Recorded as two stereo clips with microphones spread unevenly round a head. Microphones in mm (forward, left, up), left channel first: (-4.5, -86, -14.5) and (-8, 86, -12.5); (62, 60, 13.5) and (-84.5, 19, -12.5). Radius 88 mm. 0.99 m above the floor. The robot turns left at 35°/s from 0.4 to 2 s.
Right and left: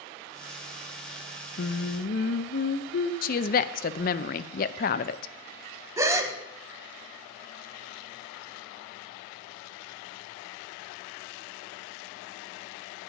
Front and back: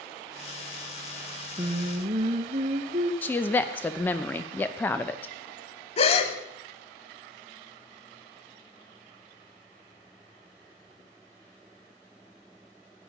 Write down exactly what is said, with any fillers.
She is vexed at the memory, yet proud of it.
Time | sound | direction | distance
1.6 | singing | 100° right | 0.8 m
3.2 | a woman speaking | 70° right | 0.5 m
6.0 | a gasp | 25° left | 1.1 m